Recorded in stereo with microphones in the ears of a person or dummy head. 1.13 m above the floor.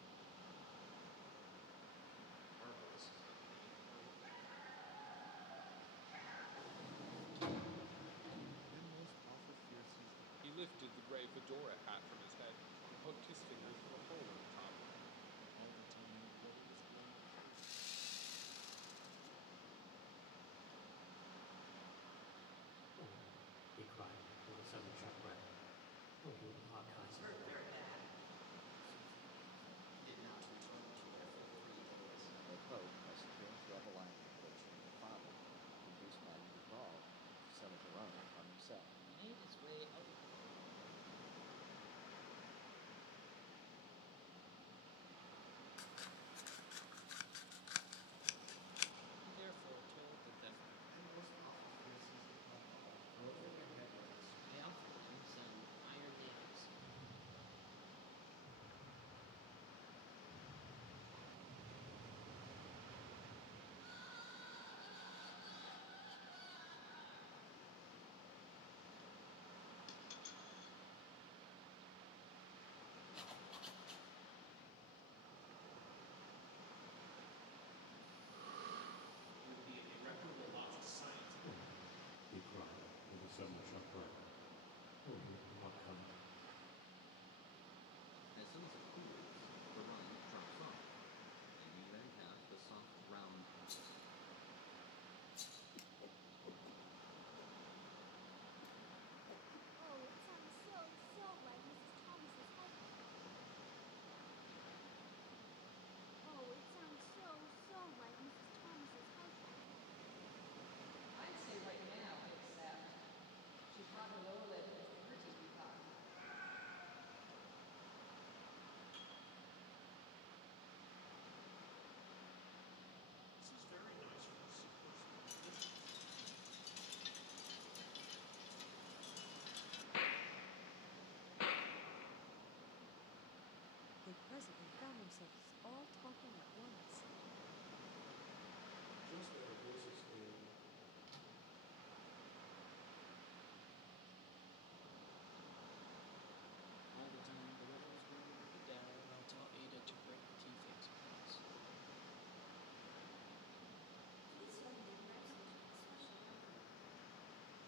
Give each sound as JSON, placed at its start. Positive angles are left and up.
{"t": 2.6, "sound": "a man speaking", "side_deg": 0, "distance_m": 4.5}
{"t": 4.2, "sound": "a dog barking", "side_deg": -15, "distance_m": 5.5}
{"t": 6.6, "sound": "a sliding door", "side_deg": -25, "distance_m": 4.0}
{"t": 8.7, "sound": "a man speaking", "side_deg": -55, "distance_m": 0.5}
{"t": 10.4, "sound": "a man speaking", "side_deg": -40, "distance_m": 0.5}
{"t": 15.5, "sound": "a man speaking", "side_deg": -75, "distance_m": 1.0}
{"t": 17.5, "sound": "sawing", "side_deg": 65, "distance_m": 1.5}
{"t": 23.0, "sound": "a man speaking", "side_deg": 5, "distance_m": 4.0}
{"t": 27.0, "sound": "a man speaking", "side_deg": -35, "distance_m": 9.0}
{"t": 30.0, "sound": "a man speaking", "side_deg": -90, "distance_m": 4.0}
{"t": 32.5, "sound": "a man speaking", "side_deg": -20, "distance_m": 0.8}
{"t": 39.0, "sound": "a man speaking", "side_deg": -15, "distance_m": 1.1}
{"t": 45.8, "sound": "scissors", "side_deg": 70, "distance_m": 0.6}
{"t": 49.3, "sound": "a man speaking", "side_deg": -40, "distance_m": 0.8}
{"t": 50.9, "sound": "a man speaking", "side_deg": -85, "distance_m": 6.0}
{"t": 54.5, "sound": "a man speaking", "side_deg": -35, "distance_m": 1.2}
{"t": 56.8, "sound": "an explosion", "side_deg": -40, "distance_m": 8.0}
{"t": 63.7, "sound": "crying", "side_deg": -75, "distance_m": 5.0}
{"t": 69.9, "sound": "a dropped coin", "side_deg": 75, "distance_m": 3.5}
{"t": 73.1, "sound": "a zipper", "side_deg": 0, "distance_m": 3.0}
{"t": 78.0, "sound": "breathing", "side_deg": -50, "distance_m": 0.7}
{"t": 79.4, "sound": "a man speaking", "side_deg": -50, "distance_m": 6.0}
{"t": 81.4, "sound": "a man speaking", "side_deg": 40, "distance_m": 2.5}
{"t": 88.3, "sound": "a man speaking", "side_deg": 70, "distance_m": 1.1}
{"t": 93.7, "sound": "a rattle", "side_deg": 85, "distance_m": 3.5}
{"t": 95.7, "sound": "a whoosh", "side_deg": 40, "distance_m": 0.6}
{"t": 99.8, "sound": "a woman speaking", "side_deg": -35, "distance_m": 0.8}
{"t": 106.2, "sound": "a woman speaking", "side_deg": 10, "distance_m": 0.7}
{"t": 111.1, "sound": "a woman speaking", "side_deg": -25, "distance_m": 7.0}
{"t": 116.0, "sound": "a scream", "side_deg": -75, "distance_m": 5.5}
{"t": 118.9, "sound": "a piano", "side_deg": -85, "distance_m": 7.5}
{"t": 123.4, "sound": "a man speaking", "side_deg": 75, "distance_m": 2.5}
{"t": 125.3, "sound": "a chime", "side_deg": 35, "distance_m": 0.7}
{"t": 129.9, "sound": "a gunshot", "side_deg": 70, "distance_m": 0.8}
{"t": 134.0, "sound": "a woman speaking", "side_deg": 10, "distance_m": 0.6}
{"t": 139.0, "sound": "a man speaking", "side_deg": -40, "distance_m": 4.0}
{"t": 141.1, "sound": "a microwave", "side_deg": -60, "distance_m": 3.0}
{"t": 146.9, "sound": "a man speaking", "side_deg": 65, "distance_m": 1.9}
{"t": 148.5, "sound": "a man speaking", "side_deg": 45, "distance_m": 1.6}
{"t": 154.3, "sound": "a woman speaking", "side_deg": -55, "distance_m": 6.5}